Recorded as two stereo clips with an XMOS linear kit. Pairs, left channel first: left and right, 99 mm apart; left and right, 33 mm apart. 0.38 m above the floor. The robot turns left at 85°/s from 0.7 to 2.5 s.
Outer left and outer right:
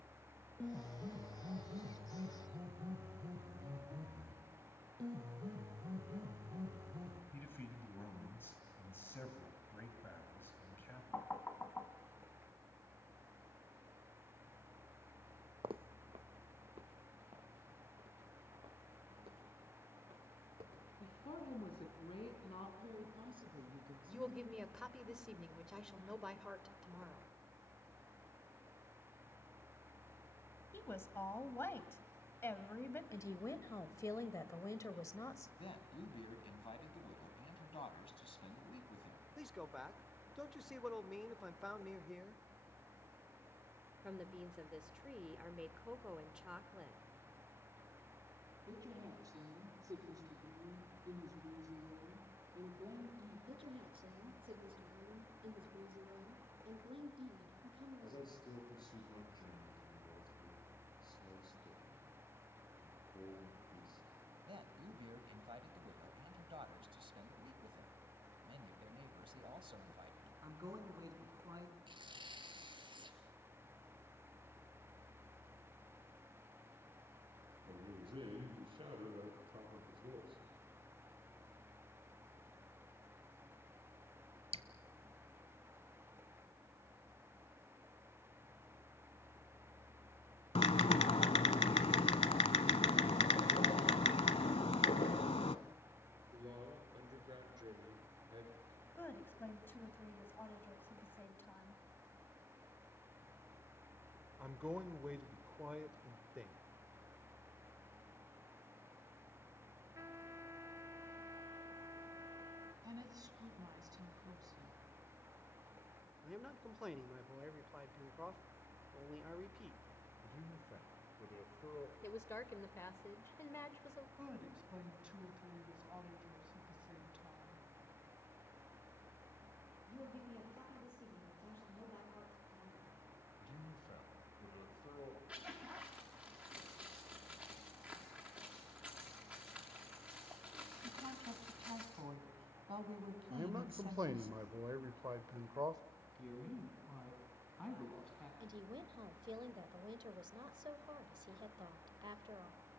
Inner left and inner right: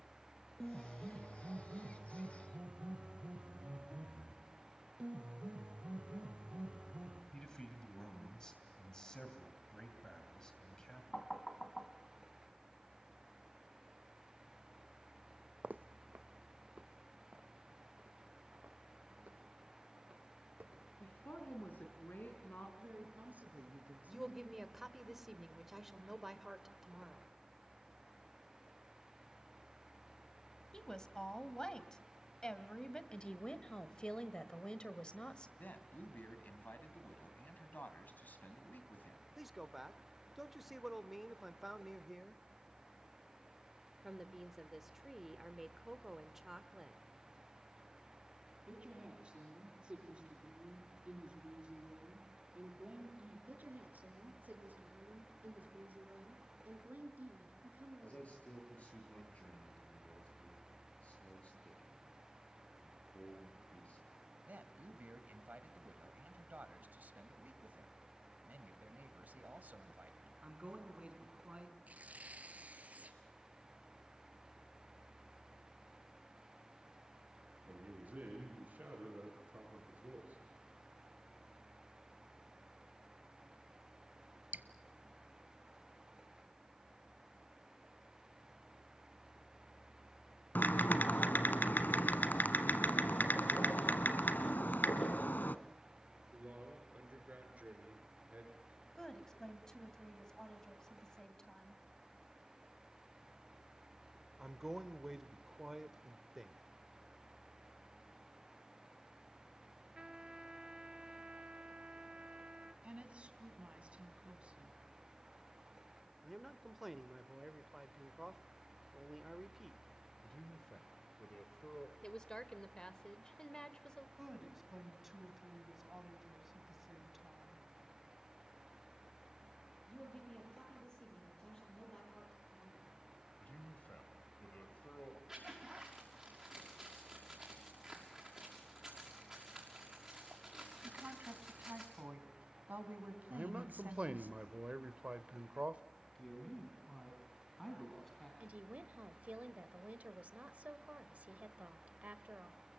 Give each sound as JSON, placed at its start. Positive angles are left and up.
{"t": 0.6, "sound": "a piano", "azimuth_deg": 20, "distance_m": 3.0}
{"t": 7.3, "sound": "a man speaking", "side_deg": 25, "distance_m": 3.0}
{"t": 11.1, "sound": "knocking", "side_deg": 20, "distance_m": 2.0}
{"t": 15.6, "sound": "footsteps", "side_deg": -65, "distance_m": 0.8}
{"t": 21.0, "sound": "a woman speaking", "side_deg": 70, "distance_m": 4.5}
{"t": 22.8, "sound": "a woman speaking", "side_deg": -60, "distance_m": 5.5}
{"t": 24.1, "sound": "a woman speaking", "side_deg": -10, "distance_m": 1.7}
{"t": 30.7, "sound": "a woman speaking", "side_deg": 25, "distance_m": 1.8}
{"t": 33.1, "sound": "a woman speaking", "side_deg": 30, "distance_m": 1.5}
{"t": 35.6, "sound": "a man speaking", "side_deg": 65, "distance_m": 2.5}
{"t": 39.4, "sound": "a man speaking", "side_deg": -5, "distance_m": 0.8}
{"t": 44.0, "sound": "a woman speaking", "side_deg": -10, "distance_m": 1.0}
{"t": 48.7, "sound": "a woman speaking", "side_deg": -30, "distance_m": 9.0}
{"t": 53.5, "sound": "a woman speaking", "side_deg": -60, "distance_m": 5.5}
{"t": 58.0, "sound": "a man speaking", "side_deg": 45, "distance_m": 9.0}
{"t": 64.4, "sound": "a man speaking", "side_deg": -60, "distance_m": 1.8}
{"t": 70.4, "sound": "a man speaking", "side_deg": -35, "distance_m": 4.5}
{"t": 71.9, "sound": "tearing paper", "side_deg": -55, "distance_m": 1.8}
{"t": 77.7, "sound": "a man speaking", "side_deg": -50, "distance_m": 6.0}
{"t": 84.5, "sound": "dripping", "side_deg": -80, "distance_m": 0.7}
{"t": 90.5, "sound": "typing on a keyboard", "side_deg": 80, "distance_m": 1.0}
{"t": 96.3, "sound": "a man speaking", "side_deg": -50, "distance_m": 7.5}
{"t": 99.0, "sound": "a woman speaking", "side_deg": 20, "distance_m": 2.5}
{"t": 104.4, "sound": "a man speaking", "side_deg": -10, "distance_m": 0.9}
{"t": 110.0, "sound": "a trumpet", "side_deg": -30, "distance_m": 1.3}
{"t": 112.8, "sound": "a woman speaking", "side_deg": -40, "distance_m": 3.5}
{"t": 116.2, "sound": "a man speaking", "side_deg": -10, "distance_m": 0.8}
{"t": 120.2, "sound": "a man speaking", "side_deg": 25, "distance_m": 1.2}
{"t": 122.0, "sound": "a woman speaking", "side_deg": 25, "distance_m": 1.2}
{"t": 124.2, "sound": "a woman speaking", "side_deg": -10, "distance_m": 3.0}
{"t": 129.9, "sound": "a woman speaking", "side_deg": 25, "distance_m": 10.0}
{"t": 133.4, "sound": "a man speaking", "side_deg": 55, "distance_m": 2.5}
{"t": 135.3, "sound": "a zipper", "side_deg": -15, "distance_m": 6.0}
{"t": 140.8, "sound": "a woman speaking", "side_deg": -70, "distance_m": 3.0}
{"t": 143.3, "sound": "a man speaking", "side_deg": -40, "distance_m": 1.0}
{"t": 146.2, "sound": "a man speaking", "side_deg": 10, "distance_m": 3.5}
{"t": 148.4, "sound": "a woman speaking", "side_deg": -50, "distance_m": 1.2}